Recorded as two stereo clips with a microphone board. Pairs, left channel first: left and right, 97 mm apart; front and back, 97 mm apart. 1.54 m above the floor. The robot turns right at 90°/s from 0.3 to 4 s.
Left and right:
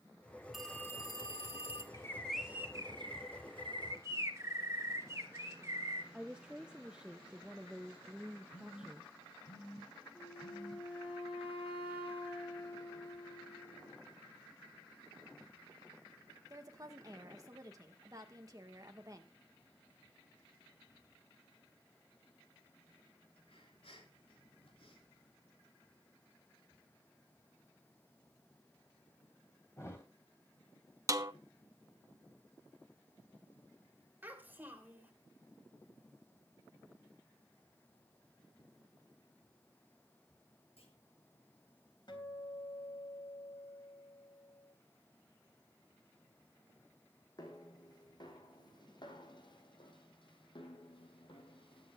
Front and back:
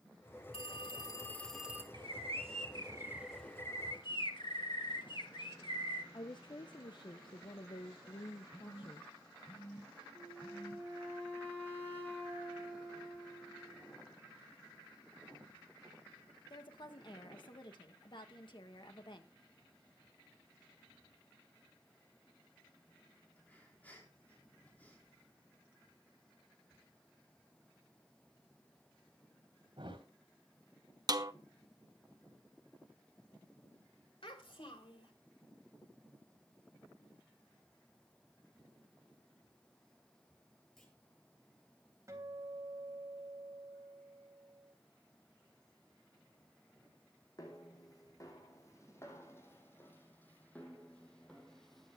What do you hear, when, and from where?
0.5 s a phone ringing: straight ahead, 2 m; by 1.8 s 115° left, 2 m
1.9 s a bird: 145° left, 1.7 m; by 6.0 s 30° right, 1.7 m
6.1 s a woman speaking: 10° right, 0.7 m
8.5 s a phone buzzing: 70° left, 6 m
10.1 s a flute: 110° left, 8 m
16.5 s a woman speaking: 35° right, 1.7 m
23.4 s breathing: 75° left, 4 m
29.8 s a thud: 150° left, 3.5 m
31.1 s a snare drum: 140° right, 0.9 m
34.2 s a child speaking: 20° right, 3 m
40.8 s a clunk: 85° left, 6.5 m
42.1 s a guitar: 125° left, 3 m
47.4 s footsteps: 45° left, 4 m; by 52.0 s 90° left, 3 m